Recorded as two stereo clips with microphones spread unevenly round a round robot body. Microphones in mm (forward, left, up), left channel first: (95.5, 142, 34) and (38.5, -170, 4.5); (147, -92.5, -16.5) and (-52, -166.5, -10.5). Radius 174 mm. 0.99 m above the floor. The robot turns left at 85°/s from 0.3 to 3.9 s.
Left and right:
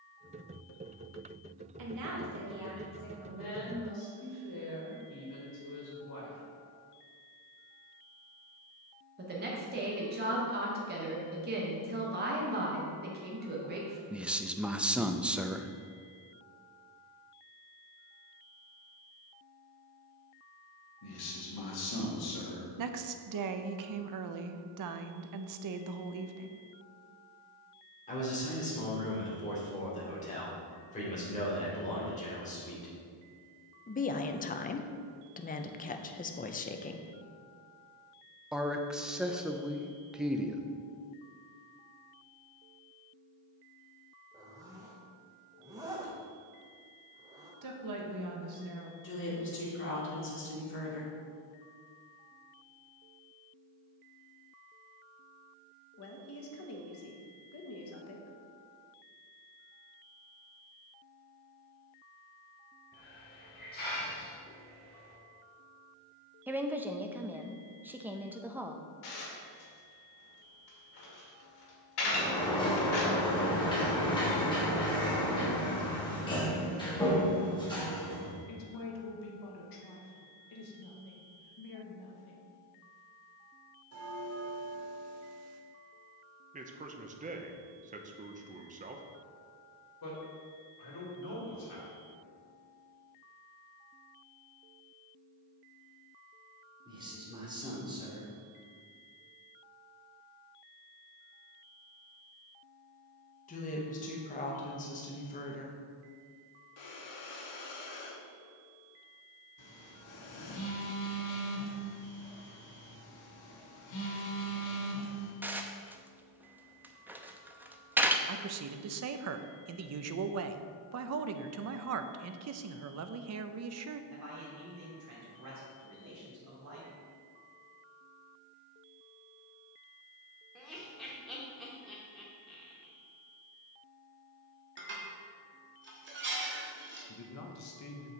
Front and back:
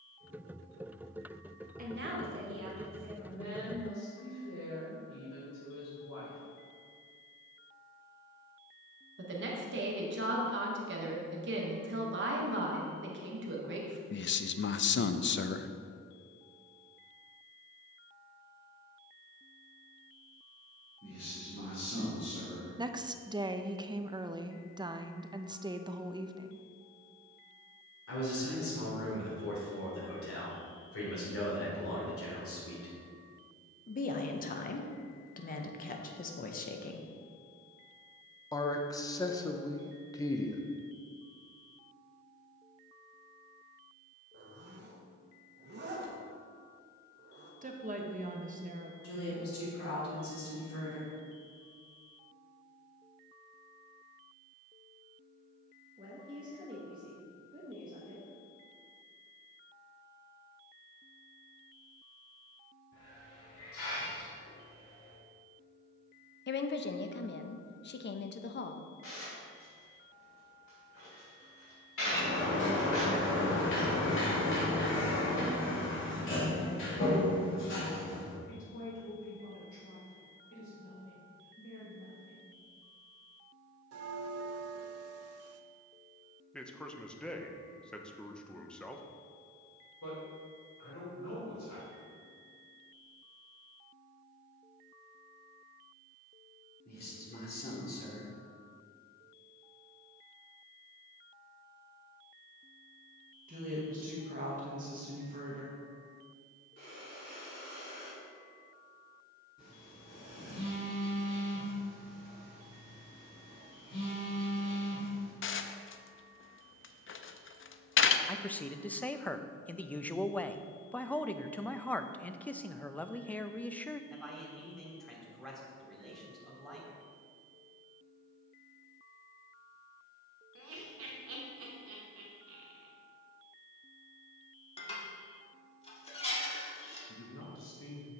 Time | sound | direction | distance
1.8 | a woman speaking | 110° right | 1.1 m
3.2 | a woman speaking | 105° left | 3 m
9.2 | a woman speaking | 150° right | 1.2 m
14.1 | a man speaking | 15° right | 0.5 m
21.0 | a man speaking | 75° left | 1.9 m
22.8 | a woman speaking | 85° right | 0.6 m
28.1 | a man speaking | 10° left | 3 m
33.9 | a woman speaking | 20° left | 0.6 m
38.5 | a man speaking | 25° right | 0.5 m
44.3 | a zipper | 170° right | 0.8 m
47.6 | a woman speaking | 110° right | 1.2 m
49.0 | a woman speaking | 25° left | 2.5 m
56.0 | a woman speaking | 125° left | 0.9 m
62.9 | a hiss | 20° left | 2.5 m
66.5 | a woman speaking | 20° right | 0.7 m
69.0 | dishes clattering | 75° left | 2 m
72.1 | a sliding door | straight ahead | 2 m
78.5 | a woman speaking | 80° left | 1.3 m
83.9 | a bell | 150° right | 0.5 m
86.5 | a man speaking | 60° right | 0.7 m
90.0 | a man speaking | 60° left | 2.5 m
96.8 | a man speaking | 25° right | 2.5 m
103.5 | a woman speaking | 145° left | 0.8 m
106.8 | breathing | 85° left | 1.4 m
109.6 | a phone buzzing | 95° left | 2 m
115.4 | dishes clattering | 15° right | 0.5 m
118.3 | a man speaking | 65° right | 0.6 m
124.1 | a man speaking | 70° right | 3 m
130.6 | laughter | 170° left | 1.1 m
134.8 | dishes clattering | 45° right | 1.7 m
137.1 | a man speaking | 45° left | 0.9 m